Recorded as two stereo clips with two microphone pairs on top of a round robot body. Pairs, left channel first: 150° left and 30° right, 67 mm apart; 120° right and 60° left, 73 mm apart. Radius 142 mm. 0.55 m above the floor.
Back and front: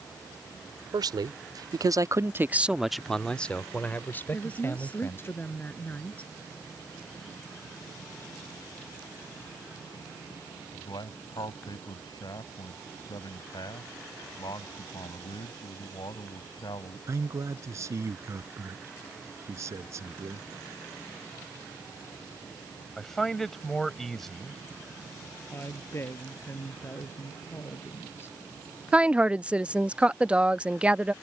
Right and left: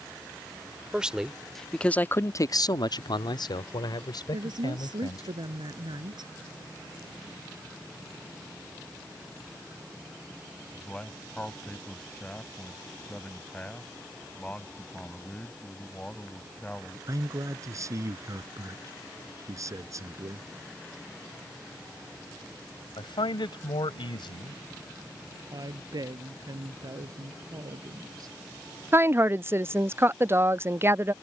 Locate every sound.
0.9 s a man speaking: 15° right; by 5.3 s 155° right
4.3 s a woman speaking: 80° left
10.7 s a man speaking: 165° left
17.1 s a man speaking: 15° left
23.0 s a man speaking: 125° right
25.5 s a woman speaking: 95° left
28.9 s a woman speaking: 35° left